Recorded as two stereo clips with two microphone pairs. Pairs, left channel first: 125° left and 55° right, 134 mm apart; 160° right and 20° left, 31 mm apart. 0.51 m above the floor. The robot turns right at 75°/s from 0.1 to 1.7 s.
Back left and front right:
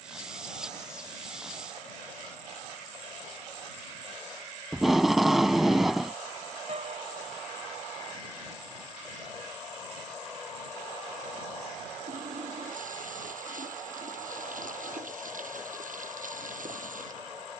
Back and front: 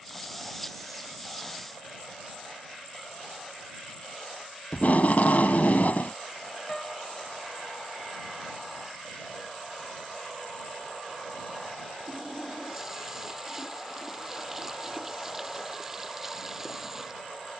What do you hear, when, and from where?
4.7 s tape being pulled: 140° right
6.7 s a piano: 85° right
12.1 s a running tap: 60° right